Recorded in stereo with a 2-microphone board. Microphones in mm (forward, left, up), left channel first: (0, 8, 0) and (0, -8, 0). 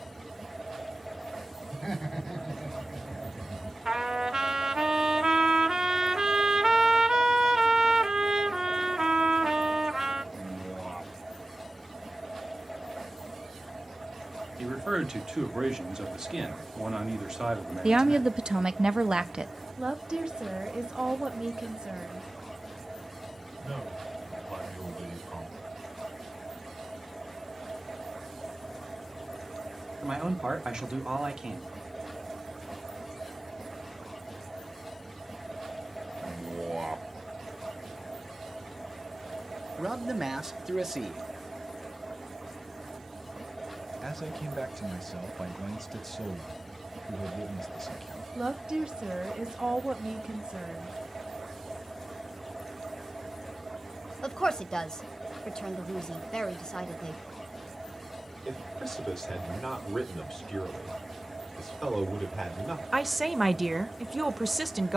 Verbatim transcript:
He referred to two abrasions of the skin, one on either side of the man's The Army neck. of the Potomac never lacked it. Love, dear sir, is all what me concerns. No, replied the old lady calmly. For my own part, I shall do all I can. Rub the mask through a sieve. As I came back to myself, I glanced at Sola, who had witnessed this account. Love, dear sir, is all what me concerns. Of course it does, returned the Woozy very decidedly. If Chrysippus had not written obscurely, this fellow would have had nothing. I say, my dear, if you will persist in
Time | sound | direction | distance
1.7 | laughter | 40° left (ahead or behind) | 3 m
3.9 | a trumpet | 35° right (ahead or behind) | 1.0 m
10.3 | a man speaking | 25° right (ahead or behind) | 1.5 m
14.6 | a man speaking | 50° right (ahead or behind) | 1.5 m
17.8 | a woman speaking | 60° right (ahead or behind) | 0.6 m
19.8 | a woman speaking | 65° right (ahead or behind) | 1.3 m
23.6 | a man speaking | 20° left (ahead or behind) | 4.5 m
30.0 | a man speaking | 55° right (ahead or behind) | 1.6 m
36.2 | a man speaking | 40° right (ahead or behind) | 1.1 m
39.8 | a man speaking | 25° right (ahead or behind) | 0.7 m
44.0 | a man speaking | 30° left (ahead or behind) | 0.8 m
48.4 | a woman speaking | 65° right (ahead or behind) | 1.2 m
54.2 | a woman speaking | 50° left (ahead or behind) | 0.6 m
58.5 | a man speaking | 20° left (ahead or behind) | 3.5 m
62.9 | a woman speaking | 5° right (ahead or behind) | 0.6 m